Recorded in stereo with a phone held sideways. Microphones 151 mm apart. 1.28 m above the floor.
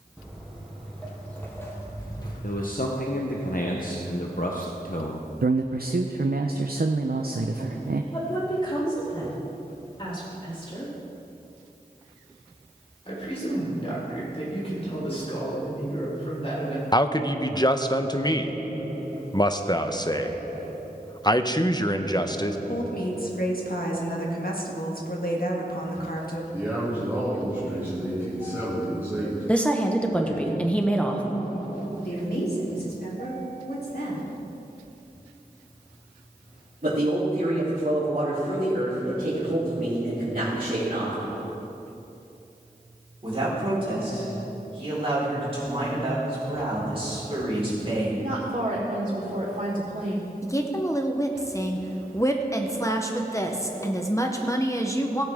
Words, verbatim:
There was something in the glance and the brusque tone. During the pursuit, her master suddenly lost sight of her. Eh? But what becomes of them? Asked Esther. I presume, Doctor, that you can tell the skull and the earth from that. How could ye be just unto me, must thou say? I choose your injustice. Cold meats, raised pies, and other comestibles were laid out upon the carved oak. The average adult streets in eighteen seventy was eight. This I handed to Bunderby, and he made off. They're amazing, Missus Pepper. What's that? But the old theory of the flow of water through the earth had taken hold of me and could not be shaken off. Without protest, he allowed her to twine about his brow this spurious bane. Not far it runs before it finds a plane. He gave them a little whip, saying, whip and slash with this, and as much money as you want.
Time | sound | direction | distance
0.2 | footsteps | 5° right (ahead or behind) | 2.5 m
2.4 | a man speaking | 60° left (ahead or behind) | 0.8 m
5.4 | a man speaking | 70° right (ahead or behind) | 0.5 m
8.1 | a woman speaking | 35° left (ahead or behind) | 2.5 m
13.1 | a man speaking | 40° left (ahead or behind) | 4 m
16.9 | a man speaking | 25° left (ahead or behind) | 0.6 m
22.7 | a woman speaking | 65° left (ahead or behind) | 1.5 m
26.5 | a man speaking | 15° right (ahead or behind) | 2.5 m
29.5 | a woman speaking | 5° left (ahead or behind) | 1.1 m
32.0 | a woman speaking | 80° left | 3 m
36.8 | a man speaking | 60° right (ahead or behind) | 2.5 m
43.2 | a man speaking | 35° right (ahead or behind) | 4.5 m
48.2 | a woman speaking | 60° right (ahead or behind) | 3 m
50.4 | a woman speaking | 20° left (ahead or behind) | 0.8 m